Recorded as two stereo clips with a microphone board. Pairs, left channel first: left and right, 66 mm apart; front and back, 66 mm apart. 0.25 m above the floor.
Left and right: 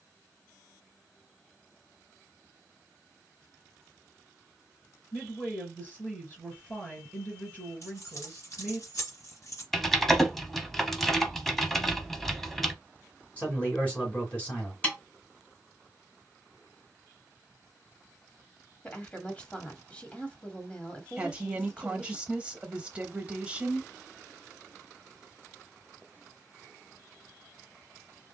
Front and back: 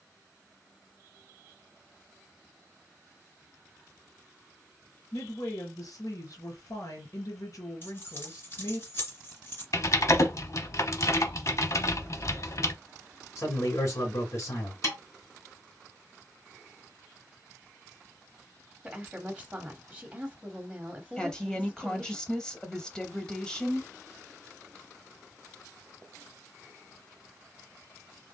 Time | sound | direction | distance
5.1 | a woman speaking | 25° left | 2.5 m
7.8 | keys jangling | 50° left | 2.5 m
9.7 | typing on a keyboard | 5° left | 0.8 m
13.4 | a man speaking | 25° left | 2.5 m
14.8 | a snare drum | 20° left | 3 m
18.8 | a woman speaking | 140° left | 1.1 m
21.2 | a woman speaking | 55° right | 0.9 m